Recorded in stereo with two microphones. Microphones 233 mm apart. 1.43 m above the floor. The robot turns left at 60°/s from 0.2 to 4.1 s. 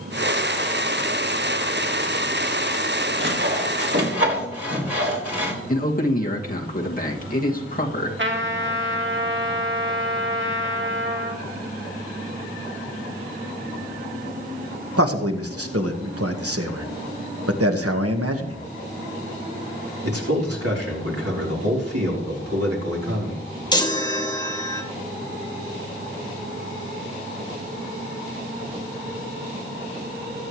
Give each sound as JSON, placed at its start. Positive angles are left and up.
{"t": 3.2, "sound": "sawing", "side_deg": -50, "distance_m": 4.0}
{"t": 5.7, "sound": "a man speaking", "side_deg": 35, "distance_m": 2.0}
{"t": 8.2, "sound": "a trumpet", "side_deg": -55, "distance_m": 1.5}
{"t": 15.0, "sound": "a man speaking", "side_deg": -80, "distance_m": 1.5}
{"t": 20.0, "sound": "a man speaking", "side_deg": -85, "distance_m": 4.0}
{"t": 23.7, "sound": "a chime", "side_deg": 20, "distance_m": 1.1}